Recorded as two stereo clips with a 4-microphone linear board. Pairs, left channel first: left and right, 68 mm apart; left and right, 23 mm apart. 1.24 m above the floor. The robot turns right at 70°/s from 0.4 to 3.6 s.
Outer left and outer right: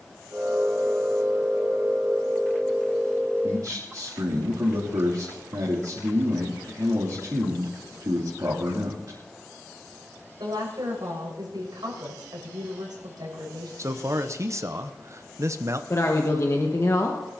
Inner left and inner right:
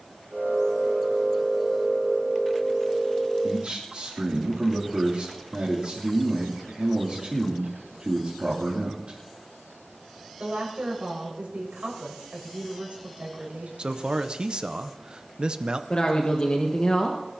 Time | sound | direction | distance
3.4 | a man speaking | 55° right (ahead or behind) | 3 m
10.4 | a woman speaking | 90° right | 5.5 m
13.8 | a man speaking | 45° right (ahead or behind) | 0.8 m
15.9 | a man speaking | 50° left (ahead or behind) | 1.5 m